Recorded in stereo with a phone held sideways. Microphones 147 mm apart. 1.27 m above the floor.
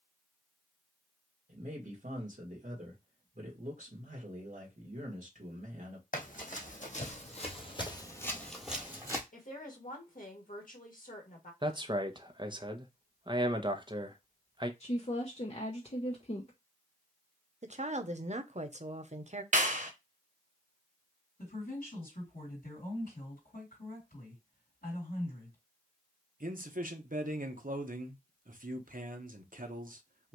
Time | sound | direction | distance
1.5 | a man speaking | 60° right (ahead or behind) | 1.9 m
6.1 | running footsteps | 65° left (ahead or behind) | 3 m
9.3 | a woman speaking | 70° left (ahead or behind) | 1.7 m
11.6 | a man speaking | 30° right (ahead or behind) | 0.8 m
14.8 | a woman speaking | 45° left (ahead or behind) | 0.7 m
17.6 | a woman speaking | 50° right (ahead or behind) | 0.6 m
19.5 | a clap | 60° right (ahead or behind) | 0.8 m
21.4 | a woman speaking | 85° left | 3 m
26.4 | a man speaking | 70° right (ahead or behind) | 0.9 m